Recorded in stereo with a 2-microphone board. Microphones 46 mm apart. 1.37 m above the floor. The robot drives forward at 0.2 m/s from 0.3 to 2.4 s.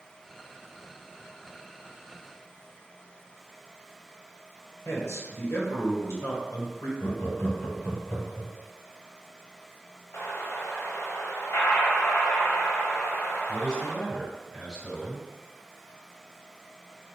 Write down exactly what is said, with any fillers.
Hence, the emperor was not unfrequently. What is the matter? asked Owen.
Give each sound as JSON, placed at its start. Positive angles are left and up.
{"t": 4.8, "sound": "a man speaking", "side_deg": 70, "distance_m": 1.0}
{"t": 7.0, "sound": "laughter", "side_deg": 65, "distance_m": 0.6}
{"t": 10.1, "sound": "an explosion", "side_deg": 70, "distance_m": 0.6}
{"t": 13.5, "sound": "a man speaking", "side_deg": 15, "distance_m": 1.5}